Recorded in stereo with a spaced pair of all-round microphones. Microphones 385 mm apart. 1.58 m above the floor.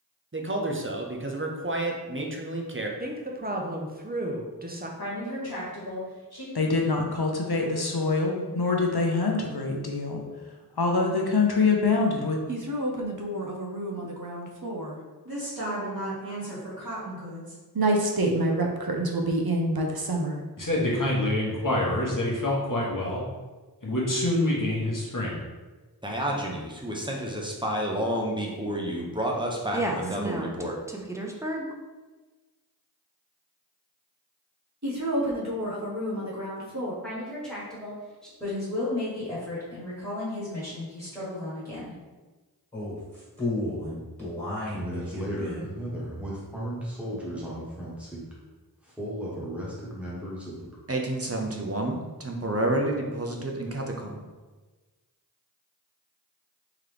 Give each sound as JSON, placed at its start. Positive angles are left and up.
{"t": 0.3, "sound": "a man speaking", "side_deg": -35, "distance_m": 0.5}
{"t": 3.0, "sound": "a woman speaking", "side_deg": -25, "distance_m": 0.5}
{"t": 5.0, "sound": "a woman speaking", "side_deg": 70, "distance_m": 1.3}
{"t": 6.5, "sound": "a woman speaking", "side_deg": 75, "distance_m": 0.7}
{"t": 12.5, "sound": "a woman speaking", "side_deg": -50, "distance_m": 0.6}
{"t": 15.2, "sound": "a woman speaking", "side_deg": -65, "distance_m": 1.8}
{"t": 17.8, "sound": "a woman speaking", "side_deg": -65, "distance_m": 0.6}
{"t": 20.6, "sound": "a man speaking", "side_deg": 55, "distance_m": 0.9}
{"t": 26.0, "sound": "a man speaking", "side_deg": -10, "distance_m": 0.6}
{"t": 29.7, "sound": "a woman speaking", "side_deg": -5, "distance_m": 0.5}
{"t": 34.8, "sound": "a woman speaking", "side_deg": -45, "distance_m": 1.2}
{"t": 37.0, "sound": "a woman speaking", "side_deg": 0, "distance_m": 1.2}
{"t": 38.4, "sound": "a woman speaking", "side_deg": 10, "distance_m": 1.3}
{"t": 42.7, "sound": "a man speaking", "side_deg": 15, "distance_m": 1.5}
{"t": 44.7, "sound": "a man speaking", "side_deg": -5, "distance_m": 1.1}
{"t": 50.9, "sound": "a man speaking", "side_deg": -40, "distance_m": 0.6}